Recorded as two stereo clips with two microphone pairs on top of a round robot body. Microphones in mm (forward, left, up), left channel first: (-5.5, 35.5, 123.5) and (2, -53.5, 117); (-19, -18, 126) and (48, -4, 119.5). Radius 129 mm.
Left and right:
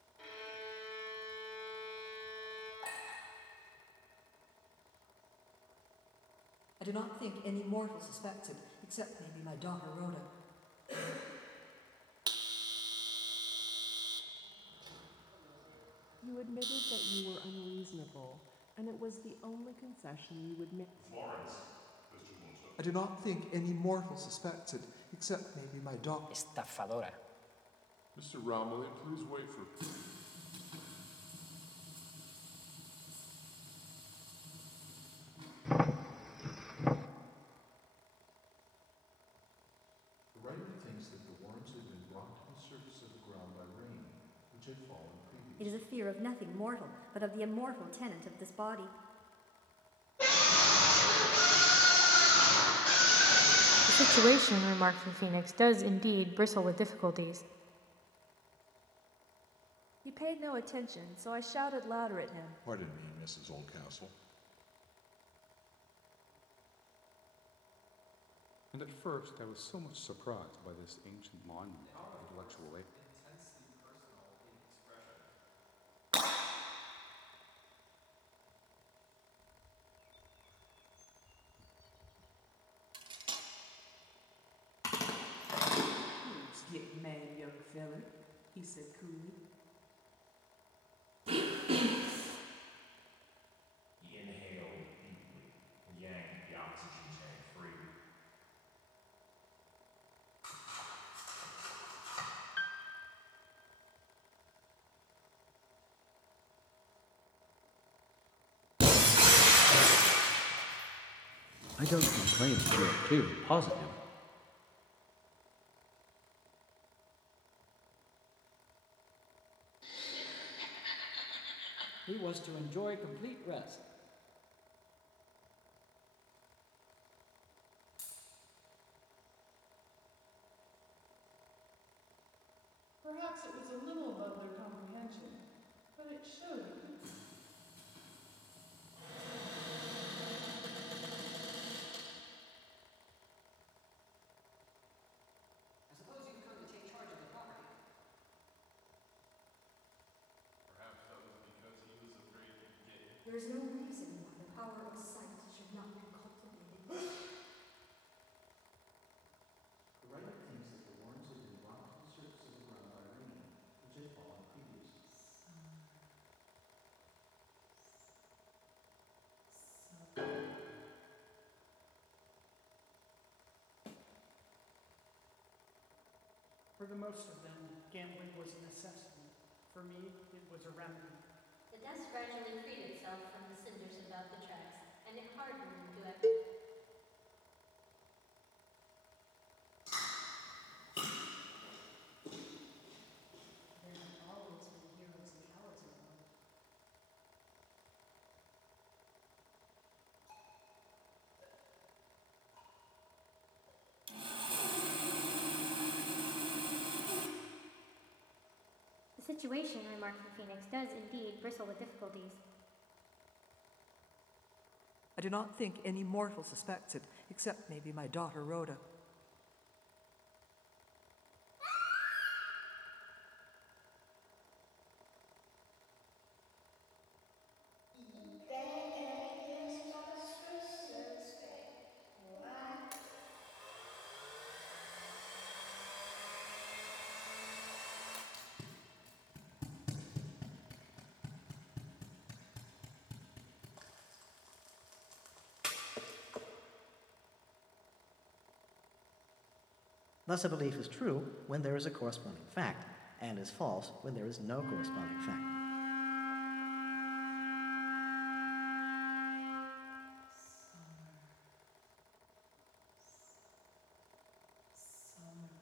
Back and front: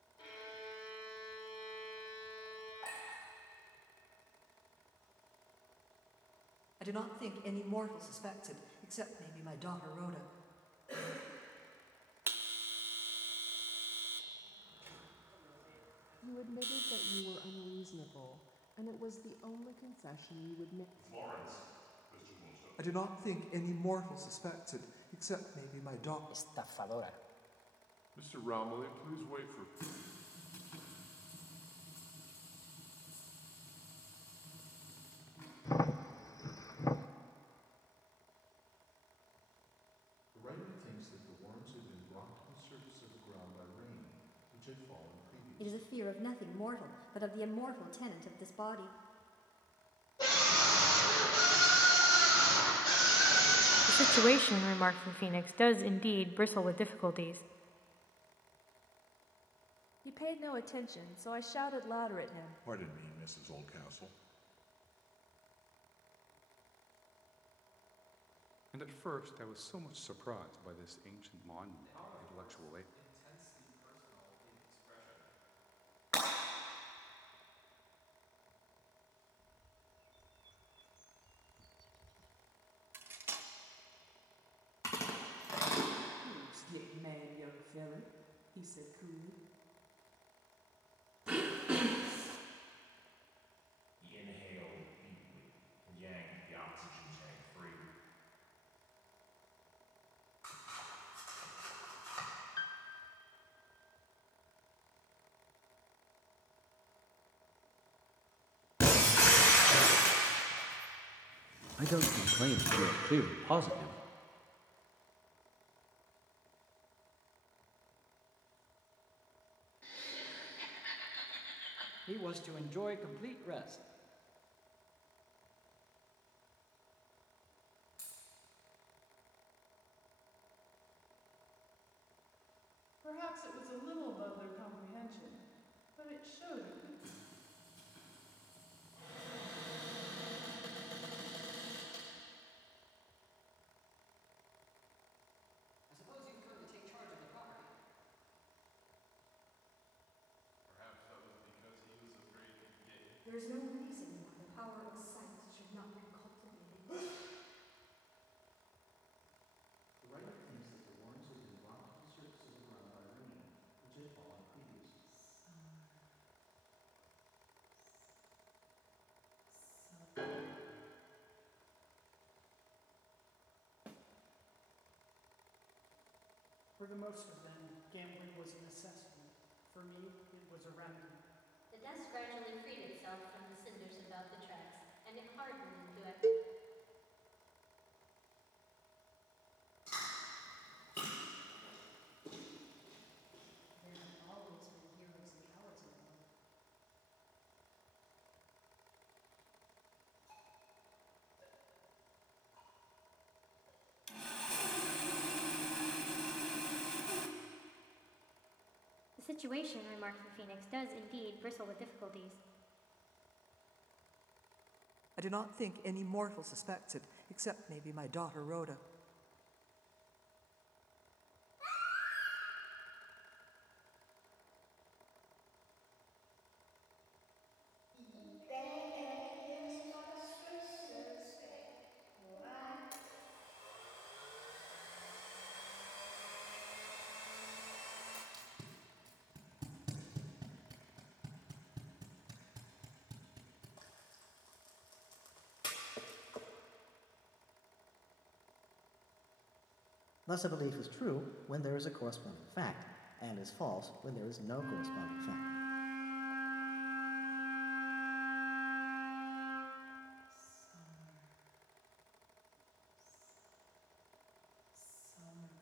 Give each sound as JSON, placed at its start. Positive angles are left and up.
{"t": 0.2, "sound": "a violin", "azimuth_deg": 180, "distance_m": 5.0}
{"t": 2.8, "sound": "a clink", "azimuth_deg": 140, "distance_m": 3.0}
{"t": 6.8, "sound": "a woman speaking", "azimuth_deg": 105, "distance_m": 1.5}
{"t": 10.9, "sound": "a cough", "azimuth_deg": 125, "distance_m": 5.5}
{"t": 12.3, "sound": "a bell", "azimuth_deg": -45, "distance_m": 0.6}
{"t": 16.2, "sound": "a woman speaking", "azimuth_deg": 160, "distance_m": 0.5}
{"t": 21.0, "sound": "a man speaking", "azimuth_deg": 140, "distance_m": 6.5}
{"t": 22.8, "sound": "a woman speaking", "azimuth_deg": 145, "distance_m": 0.7}
{"t": 26.3, "sound": "a man speaking", "azimuth_deg": -175, "distance_m": 0.6}
{"t": 28.2, "sound": "a man speaking", "azimuth_deg": 125, "distance_m": 1.1}
{"t": 29.8, "sound": "a running tap", "azimuth_deg": -125, "distance_m": 4.5}
{"t": 35.6, "sound": "a crack", "azimuth_deg": -165, "distance_m": 0.5}
{"t": 40.3, "sound": "a man speaking", "azimuth_deg": 140, "distance_m": 3.0}
{"t": 45.6, "sound": "a woman speaking", "azimuth_deg": -155, "distance_m": 0.7}
{"t": 50.2, "sound": "a scream", "azimuth_deg": 165, "distance_m": 6.0}
{"t": 53.9, "sound": "a woman speaking", "azimuth_deg": -105, "distance_m": 0.5}
{"t": 60.0, "sound": "a woman speaking", "azimuth_deg": -135, "distance_m": 0.5}
{"t": 62.6, "sound": "a man speaking", "azimuth_deg": 135, "distance_m": 0.8}
{"t": 68.7, "sound": "a man speaking", "azimuth_deg": 95, "distance_m": 0.6}
{"t": 71.8, "sound": "a man speaking", "azimuth_deg": 140, "distance_m": 6.0}
{"t": 76.1, "sound": "breaking glass", "azimuth_deg": -125, "distance_m": 2.5}
{"t": 79.4, "sound": "a bird", "azimuth_deg": 20, "distance_m": 0.5}
{"t": 82.9, "sound": "cutlery clinking", "azimuth_deg": -50, "distance_m": 0.5}
{"t": 84.8, "sound": "chewing", "azimuth_deg": 150, "distance_m": 1.8}
{"t": 86.2, "sound": "a woman speaking", "azimuth_deg": 30, "distance_m": 1.7}
{"t": 91.3, "sound": "throat clearing", "azimuth_deg": -70, "distance_m": 0.6}
{"t": 94.0, "sound": "a man speaking", "azimuth_deg": 135, "distance_m": 5.5}
{"t": 100.4, "sound": "scissors", "azimuth_deg": 130, "distance_m": 4.0}
{"t": 102.6, "sound": "a piano", "azimuth_deg": 165, "distance_m": 0.7}
{"t": 108.8, "sound": "breaking glass", "azimuth_deg": -120, "distance_m": 3.0}
{"t": 111.8, "sound": "a man speaking", "azimuth_deg": 25, "distance_m": 0.7}
{"t": 113.7, "sound": "a cowbell", "azimuth_deg": 140, "distance_m": 0.7}
{"t": 119.8, "sound": "laughter", "azimuth_deg": 125, "distance_m": 1.8}
{"t": 122.1, "sound": "a man speaking", "azimuth_deg": 110, "distance_m": 1.0}
{"t": 128.0, "sound": "a dropped coin", "azimuth_deg": 150, "distance_m": 3.5}
{"t": 133.0, "sound": "a woman speaking", "azimuth_deg": -120, "distance_m": 3.0}
{"t": 137.0, "sound": "a running tap", "azimuth_deg": 155, "distance_m": 6.5}
{"t": 139.0, "sound": "a cupboard door", "azimuth_deg": -135, "distance_m": 5.0}
{"t": 145.9, "sound": "a man speaking", "azimuth_deg": -165, "distance_m": 6.5}
{"t": 150.7, "sound": "a man speaking", "azimuth_deg": -155, "distance_m": 5.5}
{"t": 153.2, "sound": "a woman speaking", "azimuth_deg": 140, "distance_m": 5.5}
{"t": 156.9, "sound": "a sneeze", "azimuth_deg": -155, "distance_m": 2.5}
{"t": 160.0, "sound": "a man speaking", "azimuth_deg": -150, "distance_m": 2.5}
{"t": 165.0, "sound": "whispering", "azimuth_deg": -130, "distance_m": 4.5}
{"t": 170.2, "sound": "a piano", "azimuth_deg": 135, "distance_m": 5.5}
{"t": 173.9, "sound": "a snare drum", "azimuth_deg": 80, "distance_m": 1.0}
{"t": 176.8, "sound": "a man speaking", "azimuth_deg": 170, "distance_m": 2.0}
{"t": 181.7, "sound": "a woman speaking", "azimuth_deg": -145, "distance_m": 5.5}
{"t": 186.2, "sound": "a cowbell", "azimuth_deg": -30, "distance_m": 0.6}
{"t": 189.9, "sound": "chewing", "azimuth_deg": 130, "distance_m": 5.0}
{"t": 193.8, "sound": "a woman speaking", "azimuth_deg": 160, "distance_m": 6.0}
{"t": 200.3, "sound": "ticking", "azimuth_deg": 145, "distance_m": 6.5}
{"t": 204.1, "sound": "sawing", "azimuth_deg": -90, "distance_m": 1.3}
{"t": 209.2, "sound": "a woman speaking", "azimuth_deg": -55, "distance_m": 0.9}
{"t": 215.2, "sound": "a woman speaking", "azimuth_deg": 30, "distance_m": 0.5}
{"t": 221.6, "sound": "a baby crying", "azimuth_deg": 145, "distance_m": 1.4}
{"t": 227.9, "sound": "singing", "azimuth_deg": 140, "distance_m": 2.5}
{"t": 232.9, "sound": "a blender", "azimuth_deg": 180, "distance_m": 1.0}
{"t": 238.3, "sound": "tape being pulled", "azimuth_deg": 45, "distance_m": 1.2}
{"t": 243.8, "sound": "frying", "azimuth_deg": -170, "distance_m": 1.4}
{"t": 246.0, "sound": "tapping", "azimuth_deg": -175, "distance_m": 1.1}
{"t": 250.3, "sound": "a man speaking", "azimuth_deg": -165, "distance_m": 0.8}
{"t": 254.5, "sound": "a flute", "azimuth_deg": 95, "distance_m": 1.0}
{"t": 260.3, "sound": "whispering", "azimuth_deg": -145, "distance_m": 4.0}